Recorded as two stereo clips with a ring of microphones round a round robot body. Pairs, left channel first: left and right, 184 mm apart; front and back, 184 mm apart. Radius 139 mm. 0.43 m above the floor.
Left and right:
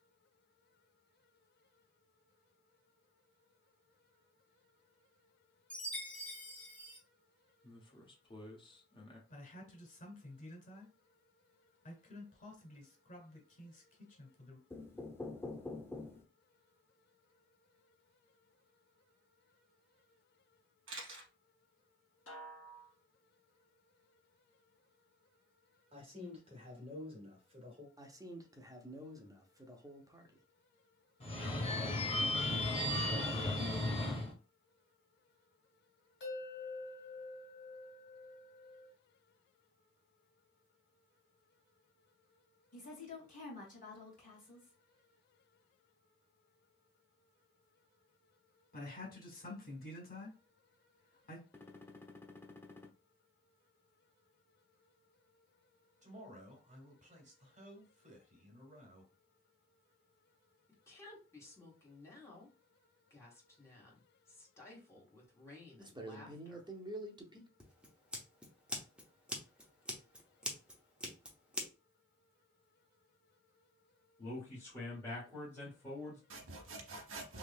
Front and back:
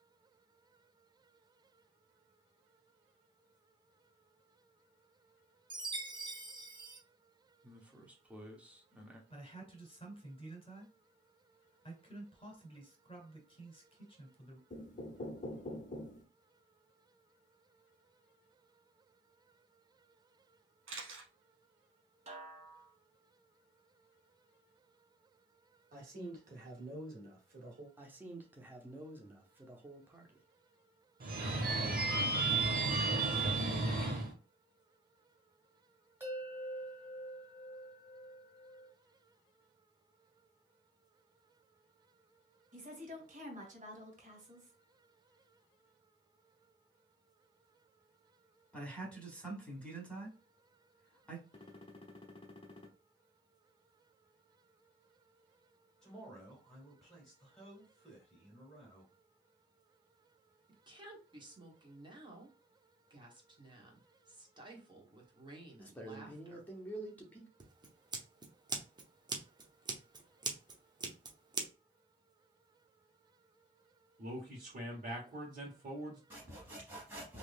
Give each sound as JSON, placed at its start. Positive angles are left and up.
{"t": 5.7, "sound": "a chime", "azimuth_deg": 165, "distance_m": 1.1}
{"t": 7.6, "sound": "a man speaking", "azimuth_deg": 105, "distance_m": 1.1}
{"t": 9.3, "sound": "a man speaking", "azimuth_deg": 55, "distance_m": 2.0}
{"t": 14.7, "sound": "knocking", "azimuth_deg": 15, "distance_m": 0.7}
{"t": 20.9, "sound": "a camera shutter", "azimuth_deg": -135, "distance_m": 0.5}
{"t": 22.3, "sound": "a snare drum", "azimuth_deg": 125, "distance_m": 1.4}
{"t": 25.9, "sound": "a man speaking", "azimuth_deg": -150, "distance_m": 1.5}
{"t": 28.0, "sound": "a man speaking", "azimuth_deg": -120, "distance_m": 0.7}
{"t": 31.2, "sound": "a phone ringing", "azimuth_deg": 150, "distance_m": 1.5}
{"t": 36.2, "sound": "a bell", "azimuth_deg": 105, "distance_m": 2.0}
{"t": 42.7, "sound": "a woman speaking", "azimuth_deg": 140, "distance_m": 2.0}
{"t": 48.7, "sound": "a man speaking", "azimuth_deg": 80, "distance_m": 2.0}
{"t": 51.5, "sound": "a gunshot", "azimuth_deg": 20, "distance_m": 0.8}
{"t": 56.0, "sound": "a man speaking", "azimuth_deg": -85, "distance_m": 1.7}
{"t": 60.7, "sound": "a woman speaking", "azimuth_deg": 150, "distance_m": 1.5}
{"t": 65.8, "sound": "a man speaking", "azimuth_deg": -70, "distance_m": 0.9}
{"t": 67.6, "sound": "scissors", "azimuth_deg": -165, "distance_m": 0.8}
{"t": 74.2, "sound": "a man speaking", "azimuth_deg": 165, "distance_m": 1.5}
{"t": 76.3, "sound": "sawing", "azimuth_deg": -100, "distance_m": 0.7}